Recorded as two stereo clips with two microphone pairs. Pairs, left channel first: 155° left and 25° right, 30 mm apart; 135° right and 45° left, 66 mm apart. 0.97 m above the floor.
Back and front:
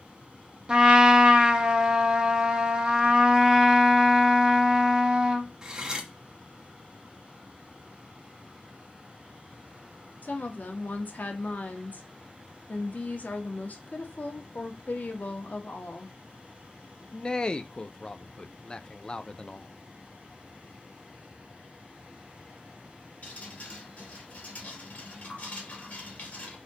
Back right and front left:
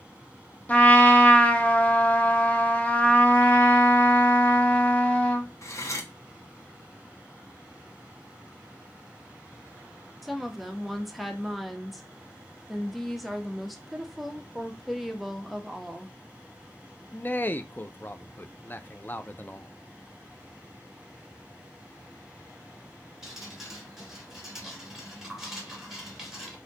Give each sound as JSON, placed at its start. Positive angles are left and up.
{"t": 0.7, "sound": "a trumpet", "azimuth_deg": -80, "distance_m": 0.8}
{"t": 5.6, "sound": "cutlery clinking", "azimuth_deg": -90, "distance_m": 0.9}
{"t": 10.2, "sound": "a woman speaking", "azimuth_deg": 135, "distance_m": 0.9}
{"t": 17.1, "sound": "a man speaking", "azimuth_deg": -175, "distance_m": 0.5}
{"t": 23.2, "sound": "dripping", "azimuth_deg": 130, "distance_m": 2.0}